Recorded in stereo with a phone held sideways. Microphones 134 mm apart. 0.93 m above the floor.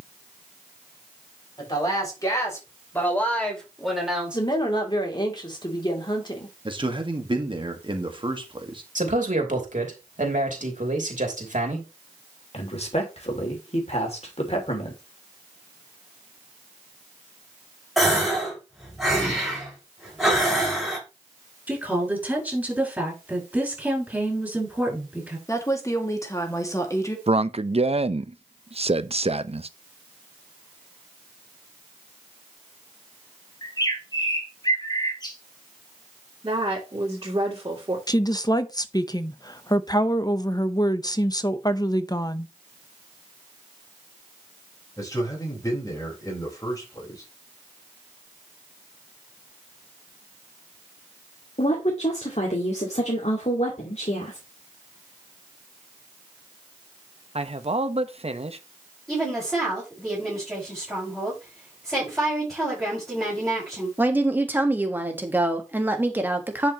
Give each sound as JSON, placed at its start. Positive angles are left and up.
{"t": 1.6, "sound": "a woman speaking", "side_deg": 30, "distance_m": 6.0}
{"t": 4.3, "sound": "a woman speaking", "side_deg": 35, "distance_m": 2.5}
{"t": 6.7, "sound": "a man speaking", "side_deg": -40, "distance_m": 1.5}
{"t": 8.9, "sound": "a man speaking", "side_deg": -70, "distance_m": 2.5}
{"t": 12.5, "sound": "a man speaking", "side_deg": 50, "distance_m": 2.5}
{"t": 18.0, "sound": "a gasp", "side_deg": 0, "distance_m": 5.5}
{"t": 21.7, "sound": "a woman speaking", "side_deg": -10, "distance_m": 5.5}
{"t": 25.5, "sound": "a woman speaking", "side_deg": 25, "distance_m": 1.8}
{"t": 27.3, "sound": "a man speaking", "side_deg": -50, "distance_m": 0.6}
{"t": 33.6, "sound": "a bird", "side_deg": 30, "distance_m": 1.6}
{"t": 36.4, "sound": "a woman speaking", "side_deg": -30, "distance_m": 2.5}
{"t": 38.1, "sound": "a woman speaking", "side_deg": 30, "distance_m": 0.8}
{"t": 45.0, "sound": "a man speaking", "side_deg": 25, "distance_m": 4.5}
{"t": 51.6, "sound": "a woman speaking", "side_deg": 55, "distance_m": 1.9}
{"t": 57.4, "sound": "a man speaking", "side_deg": -50, "distance_m": 0.9}
{"t": 59.1, "sound": "a woman speaking", "side_deg": 0, "distance_m": 5.5}
{"t": 64.0, "sound": "a woman speaking", "side_deg": -15, "distance_m": 1.3}